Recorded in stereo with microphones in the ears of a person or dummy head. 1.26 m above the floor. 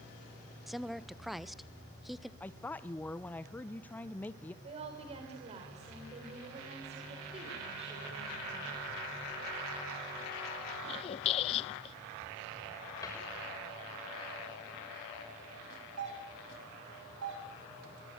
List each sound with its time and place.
0.7 s a woman speaking: centre (ahead or behind), 0.6 m
2.4 s a woman speaking: 15° left (ahead or behind), 0.5 m
4.6 s a woman speaking: 35° right (ahead or behind), 4.5 m
10.8 s a squeak: 30° left (ahead or behind), 0.8 m
13.0 s a cupboard door: 25° left (ahead or behind), 6 m
16.0 s a doorbell: 75° right (ahead or behind), 5 m